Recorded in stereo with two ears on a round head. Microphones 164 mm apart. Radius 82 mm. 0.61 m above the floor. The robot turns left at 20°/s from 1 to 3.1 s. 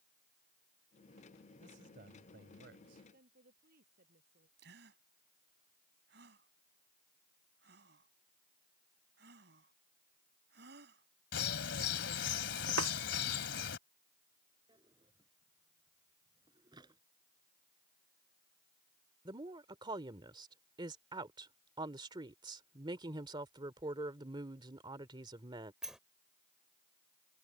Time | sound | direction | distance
1.6 | a man speaking | 45° right (ahead or behind) | ?
3.1 | a woman speaking | 55° right (ahead or behind) | ?
4.6 | a gasp | 65° right (ahead or behind) | ?
11.3 | a bird | 65° left (ahead or behind) | ?
12.8 | a snare drum | 85° right | ?
14.7 | a drawer | 25° right (ahead or behind) | ?
19.2 | a woman speaking | 25° right (ahead or behind) | ?
25.8 | a sliding door | 5° right (ahead or behind) | ?